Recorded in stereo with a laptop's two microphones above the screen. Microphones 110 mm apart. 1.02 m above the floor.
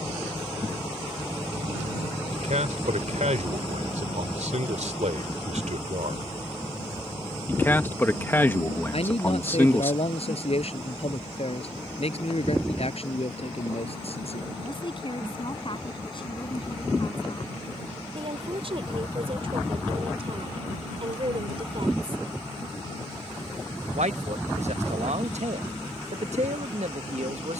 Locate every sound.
2.3 s a man speaking: 80° right
7.5 s a man speaking: 20° left (ahead or behind)
8.9 s a man speaking: 60° left (ahead or behind)
14.6 s a woman speaking: 45° left (ahead or behind)
18.1 s a woman speaking: 55° right (ahead or behind)
23.9 s a man speaking: 75° right (ahead or behind)